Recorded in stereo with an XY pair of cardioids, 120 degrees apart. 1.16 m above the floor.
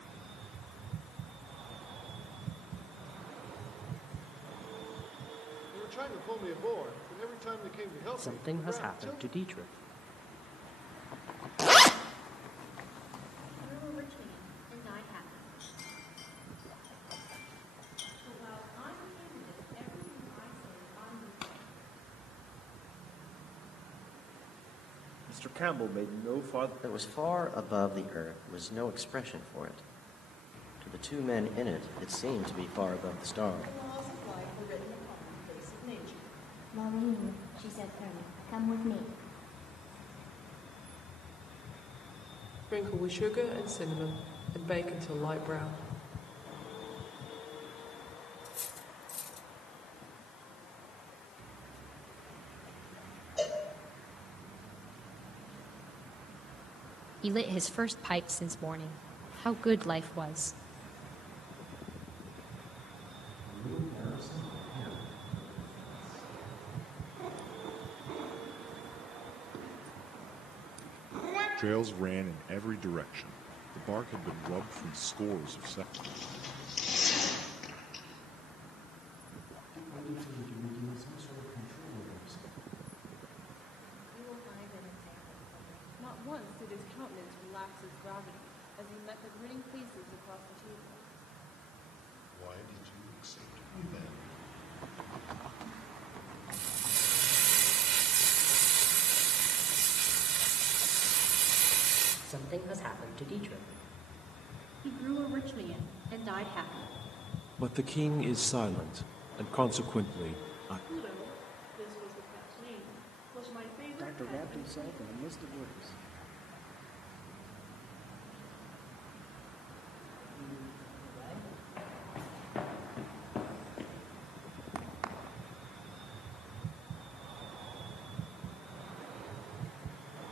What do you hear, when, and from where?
5.7 s a man speaking: 5° right, 3 m
8.2 s a woman speaking: straight ahead, 1.4 m
11.6 s a zipper: 15° left, 0.8 m
13.5 s a woman speaking: 50° left, 4.5 m
15.6 s a clink: 70° left, 6 m
18.2 s a woman speaking: 30° left, 5.5 m
21.4 s a pop: 55° left, 4 m
25.3 s a man speaking: 55° right, 1.6 m
26.8 s a man speaking: 35° left, 1.7 m
33.7 s a woman speaking: 60° left, 6 m
36.7 s a woman speaking: 60° left, 2 m
42.7 s a woman speaking: 25° left, 3 m
48.5 s cutlery clinking: 45° left, 1.5 m
53.4 s a cowbell: 10° left, 4.5 m
57.2 s a woman speaking: 25° right, 0.7 m
63.5 s a man speaking: 60° right, 6.5 m
67.2 s a cat meowing: 70° right, 3 m
71.6 s a man speaking: 45° right, 0.6 m
75.9 s tearing paper: 40° left, 10 m
79.7 s a man speaking: 15° left, 6.5 m
84.1 s a woman speaking: 35° left, 5 m
86.0 s a woman speaking: 30° left, 3 m
92.3 s a man speaking: 45° left, 4.5 m
96.5 s frying: 70° right, 3 m
102.2 s a woman speaking: 10° right, 5 m
104.8 s a woman speaking: 45° right, 3 m
107.6 s a woman speaking: straight ahead, 1.3 m
110.9 s a woman speaking: 15° right, 4 m
113.9 s a man speaking: 25° right, 2.5 m
120.2 s a man speaking: 35° right, 7.5 m
121.8 s footsteps: 45° left, 5 m
124.8 s a crack: 65° right, 3.5 m